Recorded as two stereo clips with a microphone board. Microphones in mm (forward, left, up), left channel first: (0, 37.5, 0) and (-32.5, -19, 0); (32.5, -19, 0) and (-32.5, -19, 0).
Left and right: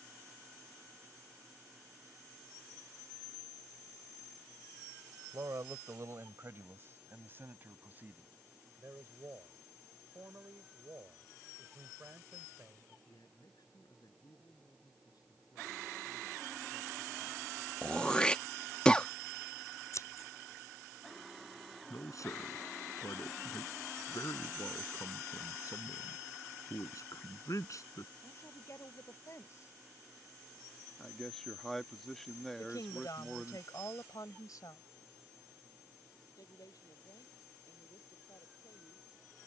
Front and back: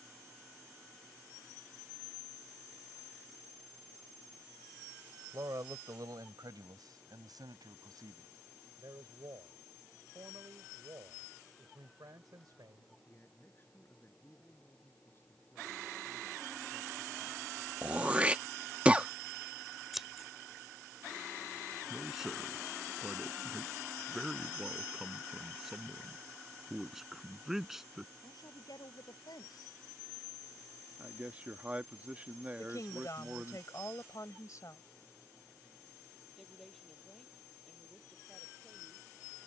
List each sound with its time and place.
5.3 s a man speaking: 150° right; by 8.3 s 175° left
8.8 s a man speaking: 170° right
13.1 s a man speaking: 55° left
17.8 s throat clearing: 120° left
19.9 s scissors: 95° left
21.9 s a man speaking: 95° left
28.2 s a woman speaking: 15° left
31.0 s a man speaking: 140° left
32.6 s a woman speaking: 35° left
36.4 s a woman speaking: 85° left